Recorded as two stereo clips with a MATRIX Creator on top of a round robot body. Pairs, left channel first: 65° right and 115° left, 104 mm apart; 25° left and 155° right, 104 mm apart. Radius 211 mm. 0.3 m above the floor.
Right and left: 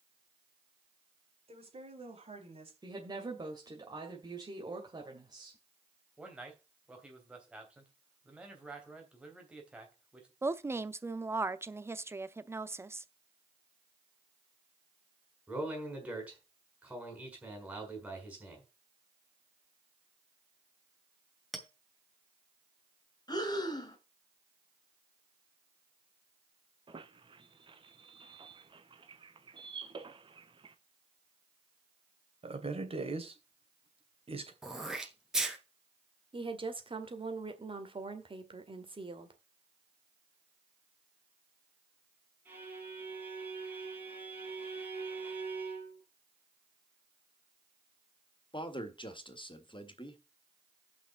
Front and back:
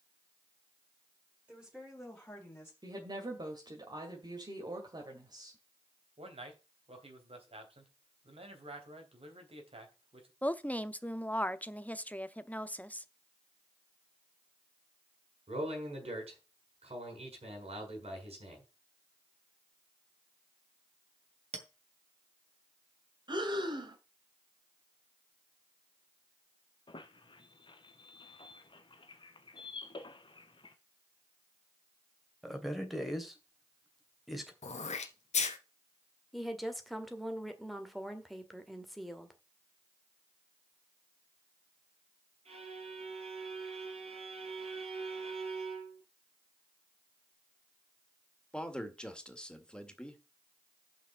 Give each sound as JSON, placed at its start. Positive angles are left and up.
{"t": 1.5, "sound": "a woman speaking", "azimuth_deg": 125, "distance_m": 3.5}
{"t": 2.8, "sound": "a woman speaking", "azimuth_deg": 160, "distance_m": 2.5}
{"t": 6.2, "sound": "a man speaking", "azimuth_deg": -170, "distance_m": 3.5}
{"t": 10.4, "sound": "a woman speaking", "azimuth_deg": 80, "distance_m": 1.0}
{"t": 15.5, "sound": "a man speaking", "azimuth_deg": -170, "distance_m": 5.0}
{"t": 21.5, "sound": "a clink", "azimuth_deg": -160, "distance_m": 2.0}
{"t": 23.3, "sound": "breathing", "azimuth_deg": -115, "distance_m": 2.0}
{"t": 26.9, "sound": "a squeak", "azimuth_deg": 70, "distance_m": 0.6}
{"t": 32.4, "sound": "a man speaking", "azimuth_deg": 115, "distance_m": 3.0}
{"t": 34.6, "sound": "throat clearing", "azimuth_deg": 25, "distance_m": 1.4}
{"t": 36.3, "sound": "a woman speaking", "azimuth_deg": 115, "distance_m": 2.5}
{"t": 42.5, "sound": "a violin", "azimuth_deg": -175, "distance_m": 5.0}
{"t": 48.5, "sound": "a man speaking", "azimuth_deg": -55, "distance_m": 2.0}